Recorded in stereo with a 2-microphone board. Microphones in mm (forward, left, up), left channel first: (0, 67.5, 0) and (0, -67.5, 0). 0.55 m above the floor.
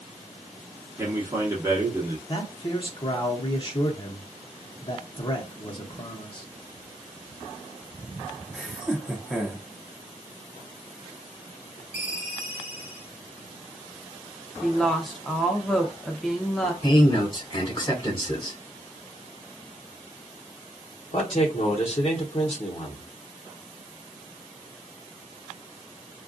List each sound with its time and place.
1.0 s a man speaking: 20° right (ahead or behind), 1.0 m
2.3 s a man speaking: 35° left (ahead or behind), 0.9 m
8.5 s laughter: 5° right (ahead or behind), 0.7 m
11.9 s a ringtone: 15° right (ahead or behind), 1.4 m
14.6 s a woman speaking: centre (ahead or behind), 0.7 m
16.8 s a man speaking: 35° left (ahead or behind), 1.4 m
21.1 s a man speaking: 50° left (ahead or behind), 0.9 m